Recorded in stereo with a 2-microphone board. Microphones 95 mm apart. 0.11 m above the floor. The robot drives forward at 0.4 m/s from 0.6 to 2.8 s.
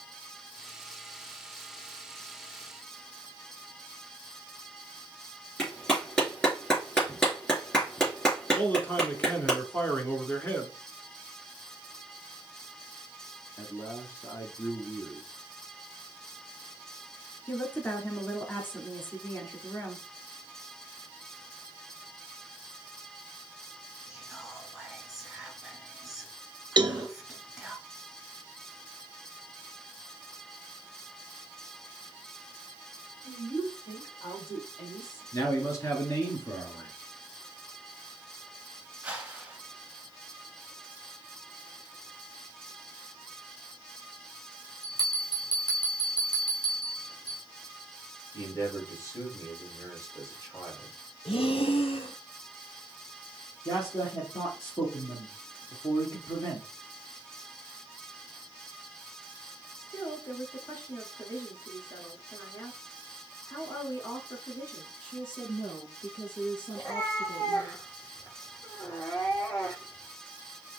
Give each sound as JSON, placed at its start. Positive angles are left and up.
{"t": 5.6, "sound": "a clap", "side_deg": 10, "distance_m": 3.5}
{"t": 8.6, "sound": "a man speaking", "side_deg": 20, "distance_m": 1.1}
{"t": 13.6, "sound": "a man speaking", "side_deg": 30, "distance_m": 1.3}
{"t": 17.5, "sound": "a woman speaking", "side_deg": 20, "distance_m": 1.3}
{"t": 24.1, "sound": "whispering", "side_deg": -5, "distance_m": 1.4}
{"t": 26.8, "sound": "a cowbell", "side_deg": -50, "distance_m": 0.7}
{"t": 33.2, "sound": "a woman speaking", "side_deg": 50, "distance_m": 3.0}
{"t": 35.3, "sound": "a man speaking", "side_deg": 35, "distance_m": 1.4}
{"t": 39.0, "sound": "a whoosh", "side_deg": -15, "distance_m": 1.1}
{"t": 44.8, "sound": "a bell", "side_deg": 50, "distance_m": 2.5}
{"t": 48.3, "sound": "a man speaking", "side_deg": 35, "distance_m": 3.5}
{"t": 51.2, "sound": "breathing", "side_deg": 70, "distance_m": 0.6}
{"t": 53.6, "sound": "a man speaking", "side_deg": 40, "distance_m": 1.9}
{"t": 59.8, "sound": "a woman speaking", "side_deg": 35, "distance_m": 1.6}
{"t": 65.0, "sound": "a woman speaking", "side_deg": 5, "distance_m": 3.0}
{"t": 66.8, "sound": "a cat meowing", "side_deg": 50, "distance_m": 3.0}